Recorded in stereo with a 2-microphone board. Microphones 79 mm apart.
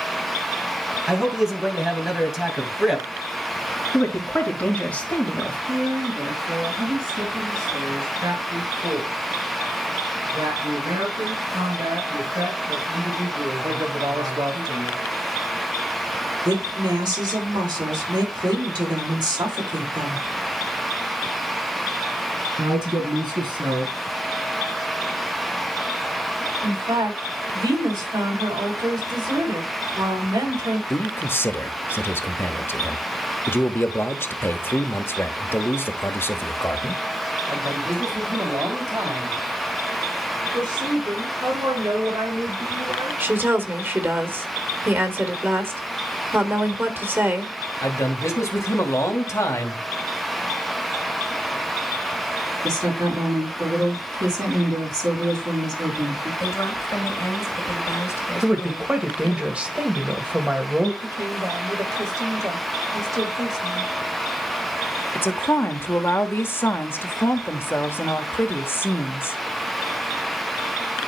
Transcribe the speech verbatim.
I hope he isn't going to have another attack of grip. It would be quite a dangerous thing to go. And therefore, heavy slipping stairs, chapter four. That the American combat, the effect of individual Big masses of muscles may cling to them and suffocate them. Try to get loose yourself. In fact, Venus found her altars deserted, while men take... Do consider, said his companion to him, that you will be obliged to pay three months' rent and to lose the produce of your garden. I've done business with him a long time. For sleeping, how do I know what I need to do? She tells me she does, he answered at last, not knowing what to say. I've done business with him a long time. He stuck up on the little puissant window of Sylvia's room was open. They dropped from the ends of the bars to... It would be quite a dangerous thing, you know, for my rope. He came down with a twisting death and stood facing me. It's a crime to allow these signs to flaunt themselves in our prettiest scenes.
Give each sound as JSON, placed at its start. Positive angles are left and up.
{"t": 1.1, "sound": "a man speaking", "side_deg": -5, "distance_m": 2.0}
{"t": 3.9, "sound": "a woman speaking", "side_deg": 15, "distance_m": 3.0}
{"t": 5.7, "sound": "a woman speaking", "side_deg": -55, "distance_m": 4.5}
{"t": 8.2, "sound": "a man speaking", "side_deg": -75, "distance_m": 3.0}
{"t": 13.6, "sound": "a man speaking", "side_deg": -60, "distance_m": 1.7}
{"t": 16.4, "sound": "a woman speaking", "side_deg": -75, "distance_m": 3.5}
{"t": 22.6, "sound": "a man speaking", "side_deg": -75, "distance_m": 4.0}
{"t": 26.6, "sound": "a woman speaking", "side_deg": -70, "distance_m": 4.0}
{"t": 30.9, "sound": "a man speaking", "side_deg": 30, "distance_m": 0.9}
{"t": 37.5, "sound": "a man speaking", "side_deg": -50, "distance_m": 3.0}
{"t": 40.5, "sound": "a woman speaking", "side_deg": -80, "distance_m": 4.5}
{"t": 43.2, "sound": "a woman speaking", "side_deg": -30, "distance_m": 1.5}
{"t": 47.8, "sound": "a man speaking", "side_deg": 40, "distance_m": 1.9}
{"t": 52.6, "sound": "a woman speaking", "side_deg": -60, "distance_m": 4.0}
{"t": 56.4, "sound": "a woman speaking", "side_deg": 30, "distance_m": 4.0}
{"t": 58.4, "sound": "a woman speaking", "side_deg": -15, "distance_m": 1.6}
{"t": 61.0, "sound": "a woman speaking", "side_deg": -50, "distance_m": 1.9}
{"t": 65.2, "sound": "a woman speaking", "side_deg": 30, "distance_m": 0.9}